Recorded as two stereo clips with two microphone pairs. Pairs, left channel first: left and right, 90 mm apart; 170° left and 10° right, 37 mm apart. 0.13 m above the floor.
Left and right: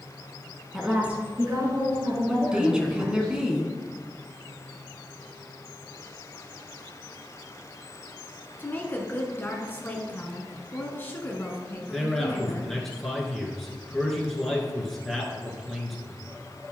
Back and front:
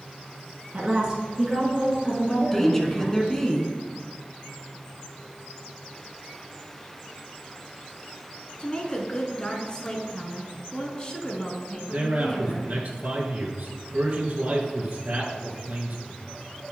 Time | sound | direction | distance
0.7 | a woman speaking | 5° right | 1.5 m
2.3 | a woman speaking | 135° right | 1.0 m
8.6 | a woman speaking | 140° left | 1.2 m
11.9 | a man speaking | straight ahead | 1.7 m